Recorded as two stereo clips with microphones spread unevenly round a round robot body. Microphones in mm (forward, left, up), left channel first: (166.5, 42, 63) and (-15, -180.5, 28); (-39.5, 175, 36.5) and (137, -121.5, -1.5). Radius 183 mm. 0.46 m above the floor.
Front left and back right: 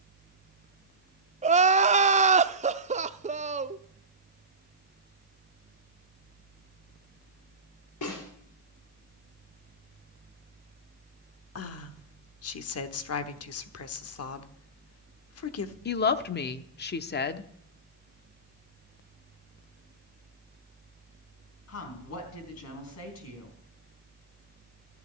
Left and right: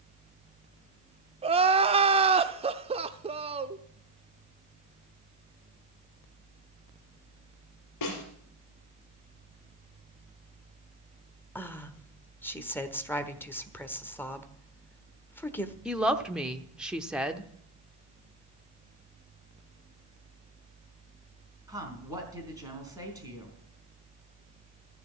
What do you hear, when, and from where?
1.4 s crying: 105° right, 0.5 m
8.0 s a snare drum: 100° left, 4 m
11.6 s a woman speaking: 35° left, 1.2 m
15.8 s a woman speaking: 15° left, 0.9 m
21.7 s a woman speaking: 20° left, 4.5 m